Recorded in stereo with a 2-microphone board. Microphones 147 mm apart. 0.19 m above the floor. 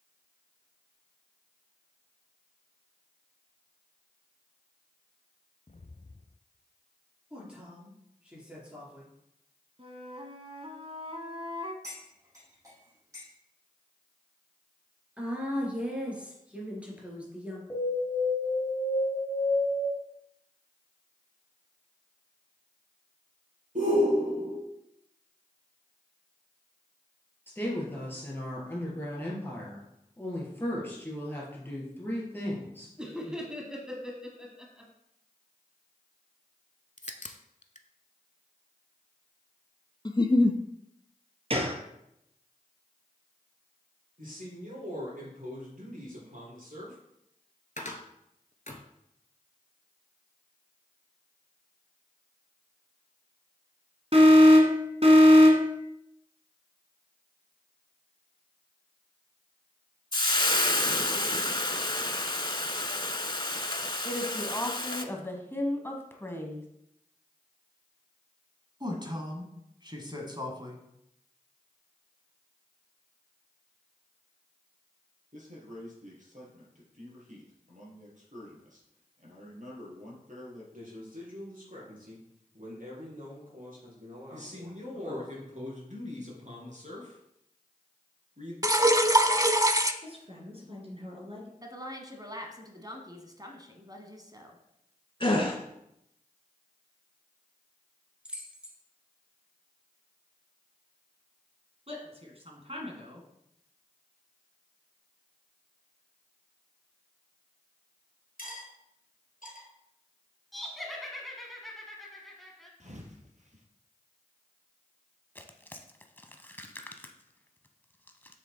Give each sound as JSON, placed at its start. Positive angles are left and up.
{"t": 5.7, "sound": "footsteps", "side_deg": 55, "distance_m": 0.6}
{"t": 7.3, "sound": "a man speaking", "side_deg": -5, "distance_m": 4.5}
{"t": 9.8, "sound": "a flute", "side_deg": -40, "distance_m": 0.9}
{"t": 11.8, "sound": "cutlery clinking", "side_deg": -20, "distance_m": 4.5}
{"t": 15.2, "sound": "a woman speaking", "side_deg": -10, "distance_m": 3.0}
{"t": 17.7, "sound": "an alarm", "side_deg": 15, "distance_m": 3.5}
{"t": 23.8, "sound": "a shout", "side_deg": -70, "distance_m": 3.0}
{"t": 27.5, "sound": "a woman speaking", "side_deg": 15, "distance_m": 3.0}
{"t": 33.0, "sound": "laughter", "side_deg": -5, "distance_m": 1.0}
{"t": 37.0, "sound": "a crack", "side_deg": 55, "distance_m": 0.7}
{"t": 40.0, "sound": "a giggle", "side_deg": 30, "distance_m": 0.7}
{"t": 41.5, "sound": "a gunshot", "side_deg": -40, "distance_m": 1.1}
{"t": 44.2, "sound": "a man speaking", "side_deg": -70, "distance_m": 5.0}
{"t": 47.8, "sound": "a cupboard door", "side_deg": 60, "distance_m": 1.2}
{"t": 54.1, "sound": "an alarm", "side_deg": -45, "distance_m": 1.4}
{"t": 60.1, "sound": "frying", "side_deg": 35, "distance_m": 0.6}
{"t": 64.0, "sound": "a woman speaking", "side_deg": 15, "distance_m": 1.0}
{"t": 68.8, "sound": "a man speaking", "side_deg": -30, "distance_m": 1.6}
{"t": 75.3, "sound": "a man speaking", "side_deg": -60, "distance_m": 4.0}
{"t": 80.7, "sound": "a man speaking", "side_deg": -75, "distance_m": 4.5}
{"t": 84.3, "sound": "a man speaking", "side_deg": -55, "distance_m": 3.0}
{"t": 88.6, "sound": "dripping", "side_deg": -25, "distance_m": 0.5}
{"t": 90.0, "sound": "a woman speaking", "side_deg": -45, "distance_m": 2.0}
{"t": 91.6, "sound": "a woman speaking", "side_deg": -30, "distance_m": 1.2}
{"t": 95.2, "sound": "a gasp", "side_deg": 35, "distance_m": 1.8}
{"t": 98.2, "sound": "keys jangling", "side_deg": -5, "distance_m": 1.5}
{"t": 101.9, "sound": "a woman speaking", "side_deg": -45, "distance_m": 2.0}
{"t": 108.4, "sound": "cutlery clinking", "side_deg": 70, "distance_m": 2.0}
{"t": 110.5, "sound": "laughter", "side_deg": 0, "distance_m": 1.7}
{"t": 112.8, "sound": "a thud", "side_deg": -55, "distance_m": 1.6}
{"t": 115.3, "sound": "tearing paper", "side_deg": 15, "distance_m": 0.7}